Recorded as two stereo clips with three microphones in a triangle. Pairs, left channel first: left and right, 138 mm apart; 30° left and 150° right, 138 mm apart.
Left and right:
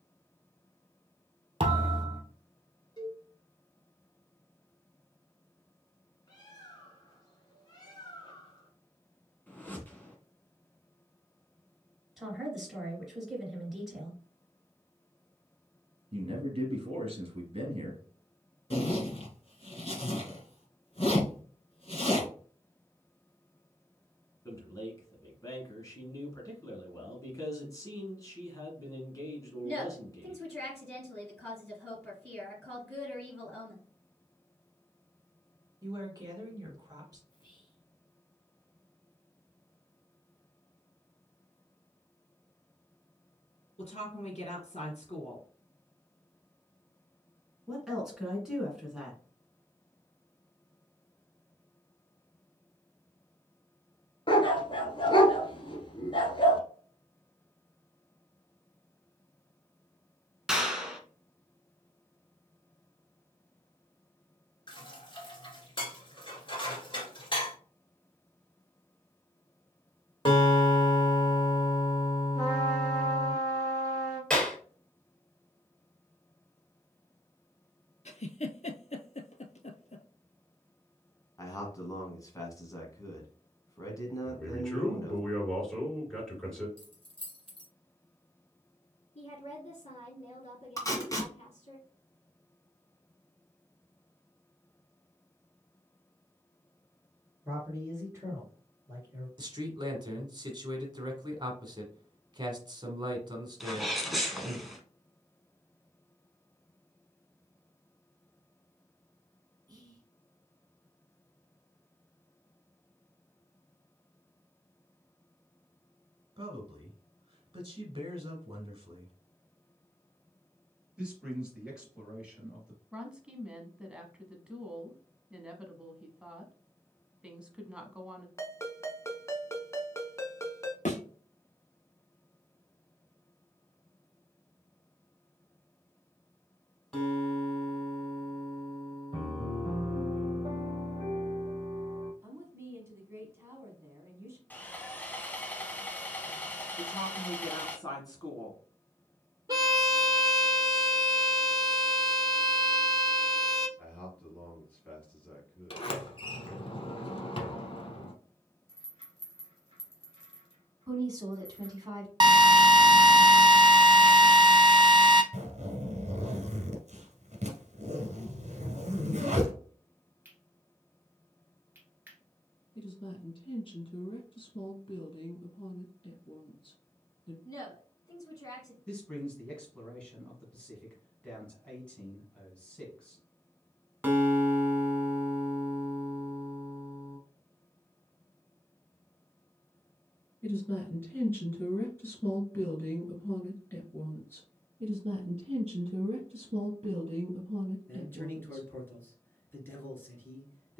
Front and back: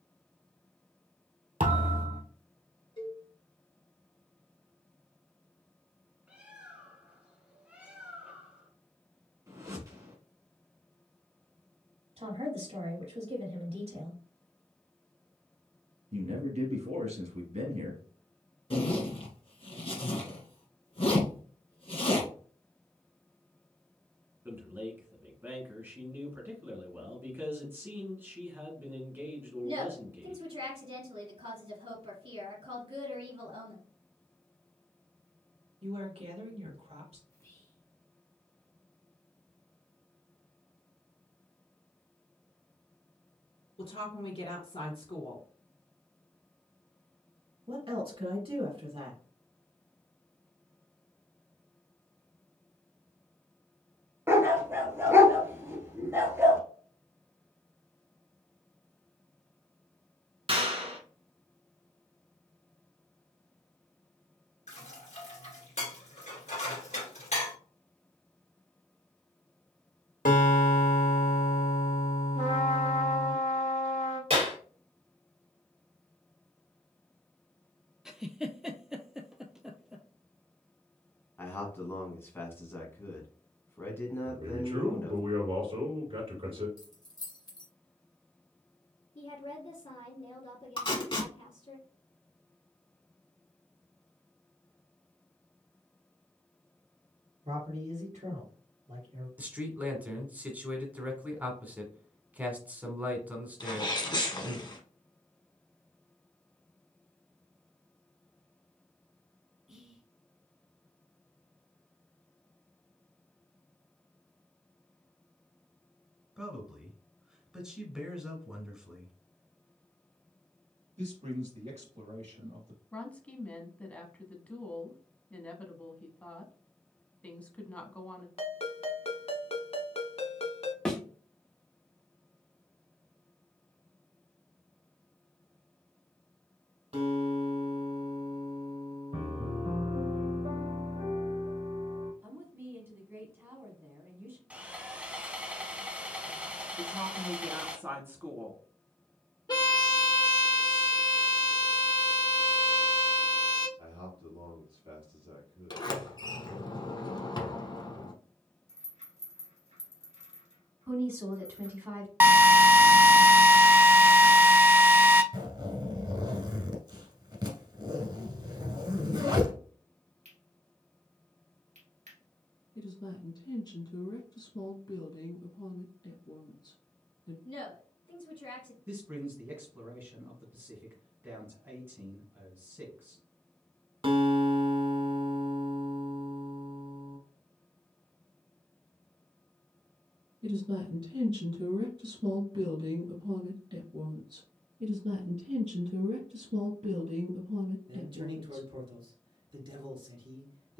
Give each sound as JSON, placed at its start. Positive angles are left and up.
{"t": 1.6, "sound": "a thud", "azimuth_deg": -135, "distance_m": 1.7}
{"t": 3.0, "sound": "a cowbell", "azimuth_deg": 55, "distance_m": 1.9}
{"t": 6.3, "sound": "a bird", "azimuth_deg": 135, "distance_m": 1.8}
{"t": 9.5, "sound": "a whoosh", "azimuth_deg": 160, "distance_m": 1.5}
{"t": 12.2, "sound": "a woman speaking", "azimuth_deg": 180, "distance_m": 3.0}
{"t": 16.1, "sound": "a man speaking", "azimuth_deg": -125, "distance_m": 2.0}
{"t": 18.7, "sound": "a zipper", "azimuth_deg": 65, "distance_m": 1.5}
{"t": 24.4, "sound": "a man speaking", "azimuth_deg": 145, "distance_m": 1.9}
{"t": 29.6, "sound": "a woman speaking", "azimuth_deg": 180, "distance_m": 3.0}
{"t": 35.8, "sound": "a woman speaking", "azimuth_deg": -140, "distance_m": 2.5}
{"t": 37.3, "sound": "whispering", "azimuth_deg": 85, "distance_m": 1.3}
{"t": 43.8, "sound": "a woman speaking", "azimuth_deg": 65, "distance_m": 2.5}
{"t": 47.7, "sound": "a woman speaking", "azimuth_deg": -175, "distance_m": 1.9}
{"t": 54.3, "sound": "a dog barking", "azimuth_deg": 140, "distance_m": 1.0}
{"t": 60.5, "sound": "a clap", "azimuth_deg": -175, "distance_m": 1.1}
{"t": 64.7, "sound": "dishes clattering", "azimuth_deg": 45, "distance_m": 1.8}
{"t": 70.2, "sound": "a guitar", "azimuth_deg": 40, "distance_m": 1.8}
{"t": 72.3, "sound": "a trumpet", "azimuth_deg": -150, "distance_m": 2.0}
{"t": 74.3, "sound": "a clap", "azimuth_deg": 175, "distance_m": 3.0}
{"t": 78.0, "sound": "a giggle", "azimuth_deg": 125, "distance_m": 0.7}
{"t": 81.4, "sound": "a man speaking", "azimuth_deg": 75, "distance_m": 1.3}
{"t": 84.3, "sound": "a man speaking", "azimuth_deg": 175, "distance_m": 3.0}
{"t": 86.8, "sound": "keys jangling", "azimuth_deg": 75, "distance_m": 1.4}
{"t": 89.2, "sound": "a woman speaking", "azimuth_deg": 75, "distance_m": 2.0}
{"t": 90.8, "sound": "tape being pulled", "azimuth_deg": 45, "distance_m": 2.0}
{"t": 97.5, "sound": "a man speaking", "azimuth_deg": -160, "distance_m": 2.5}
{"t": 99.4, "sound": "a man speaking", "azimuth_deg": -80, "distance_m": 1.2}
{"t": 103.6, "sound": "a sneeze", "azimuth_deg": 0, "distance_m": 1.5}
{"t": 109.7, "sound": "whispering", "azimuth_deg": -65, "distance_m": 1.5}
{"t": 116.4, "sound": "a man speaking", "azimuth_deg": -65, "distance_m": 1.3}
{"t": 121.0, "sound": "a man speaking", "azimuth_deg": -170, "distance_m": 2.5}
{"t": 122.9, "sound": "a woman speaking", "azimuth_deg": -25, "distance_m": 1.0}
{"t": 128.4, "sound": "a ringtone", "azimuth_deg": 30, "distance_m": 0.6}
{"t": 130.8, "sound": "a thud", "azimuth_deg": 115, "distance_m": 1.3}
{"t": 136.9, "sound": "a guitar", "azimuth_deg": 175, "distance_m": 3.0}
{"t": 139.1, "sound": "a piano", "azimuth_deg": -145, "distance_m": 2.5}
{"t": 142.2, "sound": "a woman speaking", "azimuth_deg": -110, "distance_m": 1.4}
{"t": 144.5, "sound": "sawing", "azimuth_deg": 145, "distance_m": 0.7}
{"t": 146.8, "sound": "a woman speaking", "azimuth_deg": 145, "distance_m": 1.8}
{"t": 149.5, "sound": "a violin", "azimuth_deg": -30, "distance_m": 0.9}
{"t": 153.8, "sound": "a man speaking", "azimuth_deg": 170, "distance_m": 3.0}
{"t": 155.7, "sound": "a sliding door", "azimuth_deg": 70, "distance_m": 0.8}
{"t": 158.7, "sound": "a rattle", "azimuth_deg": -135, "distance_m": 2.5}
{"t": 160.9, "sound": "a woman speaking", "azimuth_deg": -95, "distance_m": 1.2}
{"t": 162.2, "sound": "a drill", "azimuth_deg": -85, "distance_m": 0.5}
{"t": 165.3, "sound": "a zipper", "azimuth_deg": -100, "distance_m": 1.2}
{"t": 170.2, "sound": "cutlery clinking", "azimuth_deg": -165, "distance_m": 1.7}
{"t": 172.8, "sound": "a woman speaking", "azimuth_deg": 70, "distance_m": 1.8}
{"t": 177.4, "sound": "a woman speaking", "azimuth_deg": 45, "distance_m": 1.3}
{"t": 178.9, "sound": "a man speaking", "azimuth_deg": 160, "distance_m": 1.5}
{"t": 184.0, "sound": "a guitar", "azimuth_deg": -155, "distance_m": 0.9}
{"t": 190.4, "sound": "a woman speaking", "azimuth_deg": 165, "distance_m": 2.5}
{"t": 194.8, "sound": "a woman speaking", "azimuth_deg": -120, "distance_m": 2.0}
{"t": 197.9, "sound": "a man speaking", "azimuth_deg": 165, "distance_m": 2.0}